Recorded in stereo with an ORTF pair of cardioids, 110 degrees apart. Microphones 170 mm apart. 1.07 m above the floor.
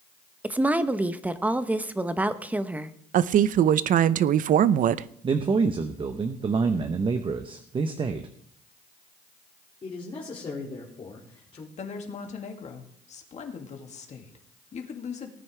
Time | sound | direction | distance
0.4 | a woman speaking | 10° right | 0.9 m
3.1 | a woman speaking | 55° right | 0.6 m
5.2 | a man speaking | 30° right | 0.8 m
9.8 | a man speaking | 30° left | 2.5 m
11.8 | a woman speaking | 45° left | 2 m